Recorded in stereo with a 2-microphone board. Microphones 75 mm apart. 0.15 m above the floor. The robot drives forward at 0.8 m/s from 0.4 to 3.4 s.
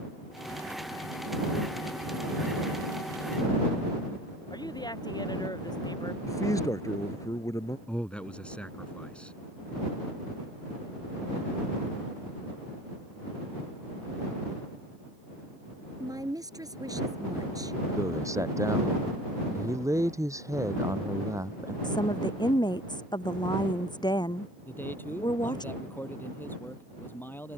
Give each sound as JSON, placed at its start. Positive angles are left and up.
{"t": 4.5, "sound": "a woman speaking", "side_deg": 65}
{"t": 6.2, "sound": "a man speaking", "side_deg": 50}
{"t": 7.9, "sound": "a man speaking", "side_deg": 15}
{"t": 16.0, "sound": "a woman speaking", "side_deg": -55}
{"t": 18.0, "sound": "a man speaking", "side_deg": -45}
{"t": 21.8, "sound": "a woman speaking", "side_deg": 75}
{"t": 24.6, "sound": "a man speaking", "side_deg": 25}